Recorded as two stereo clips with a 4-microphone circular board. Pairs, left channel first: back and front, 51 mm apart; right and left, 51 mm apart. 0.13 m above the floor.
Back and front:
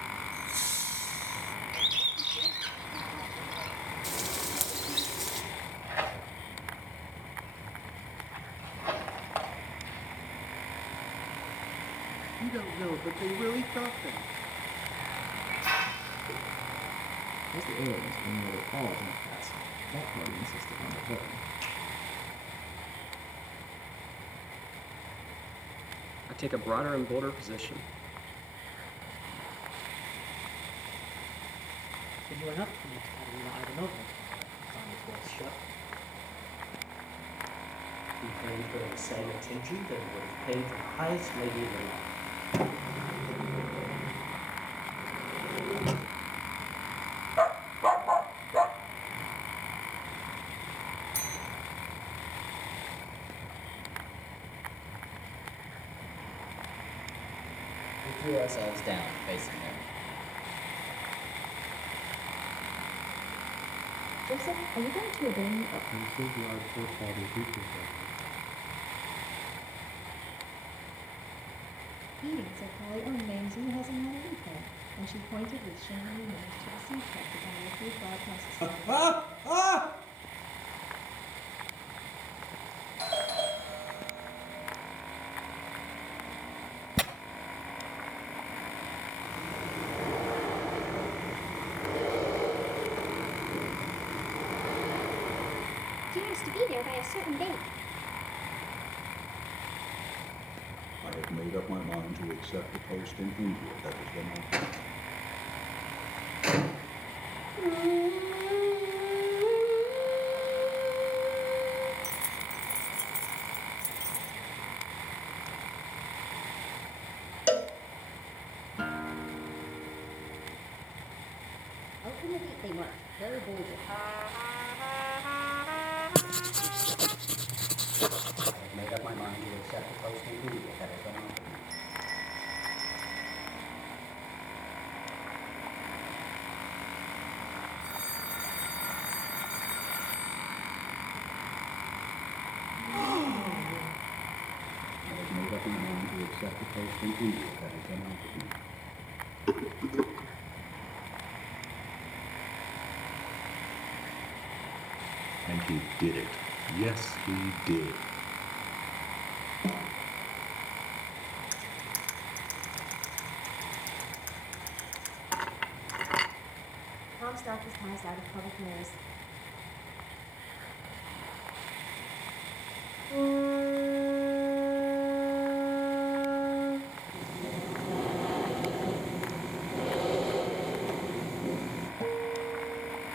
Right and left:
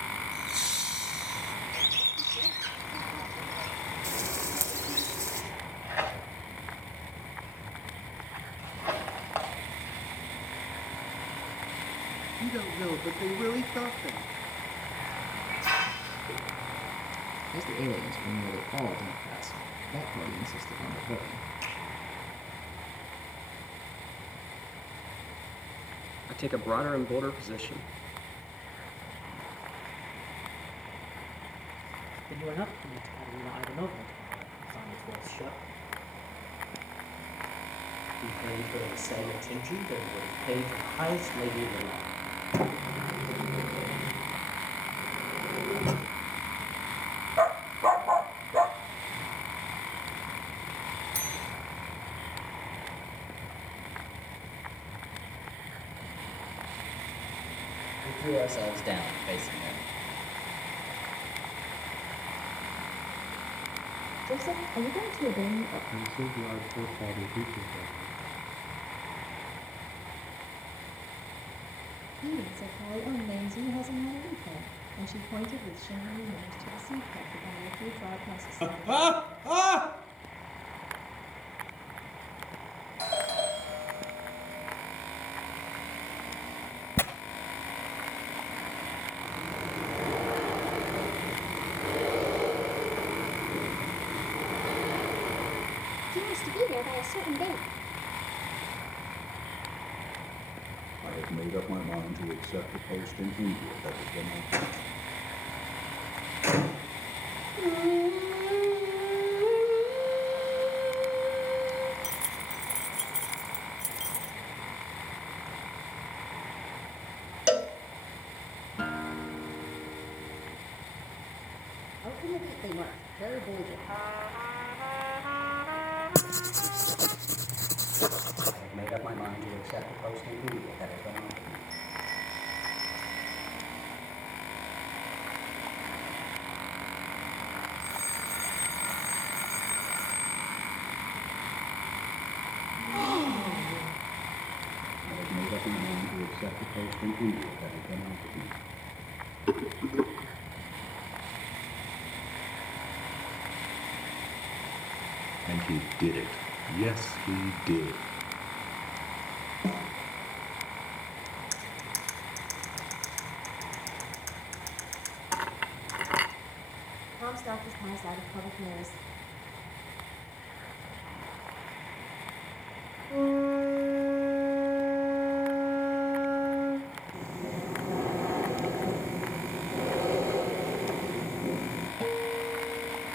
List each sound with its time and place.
0.3 s laughter: 20° left, 1.6 m
1.7 s a bird: 70° left, 2 m
4.0 s frying: 90° left, 3.5 m
5.5 s tearing paper: 45° left, 5.5 m
12.4 s a man speaking: 10° right, 1.8 m
14.9 s a hiss: 55° left, 3.5 m
17.5 s a man speaking: 170° left, 2 m
21.6 s a finger snap: 105° left, 4 m
26.3 s a man speaking: 60° right, 1.1 m
32.3 s a man speaking: 110° left, 2 m
38.2 s a man speaking: 105° left, 8.5 m
42.5 s a sliding door: 95° left, 1.9 m
47.4 s a dog barking: 95° left, 1.0 m
51.1 s a bell: 130° left, 4.5 m
58.0 s a man speaking: 30° left, 3 m
64.3 s a woman speaking: 80° left, 5 m
65.9 s a man speaking: 135° left, 1.9 m
72.2 s a woman speaking: 110° left, 4 m
78.6 s a scream: 160° left, 3 m
83.0 s a doorbell: 55° left, 5.5 m
87.0 s tearing paper: 80° right, 1.4 m
89.2 s breathing: 130° left, 9.5 m
96.1 s a woman speaking: 75° left, 3 m
101.0 s a man speaking: 75° left, 4 m
104.5 s a door slam: 70° left, 1.3 m
107.6 s singing: 115° left, 3 m
112.0 s keys jangling: 5° left, 1.9 m
117.5 s a cowbell: 140° left, 1.5 m
118.8 s a guitar: 45° right, 0.7 m
122.0 s a woman speaking: 70° left, 5 m
123.9 s a trumpet: 80° left, 1.4 m
126.2 s writing: 100° right, 0.9 m
128.5 s a man speaking: 95° left, 8 m
131.7 s a bell: 80° left, 5.5 m
137.8 s a phone ringing: 65° left, 3 m
142.8 s a gasp: 35° left, 2.0 m
145.1 s a man speaking: 55° left, 1.9 m
149.5 s a rattle: 110° left, 1.6 m
155.5 s a man speaking: 120° right, 1.1 m
159.6 s a snare drum: 70° left, 4 m
161.5 s cutlery clinking: 60° left, 1.9 m
165.3 s a clink: 115° left, 0.8 m
167.2 s a woman speaking: 85° left, 6.5 m
173.1 s a flute: 130° left, 3.5 m
177.1 s breathing: 95° left, 2.5 m
182.0 s a guitar: straight behind, 1.4 m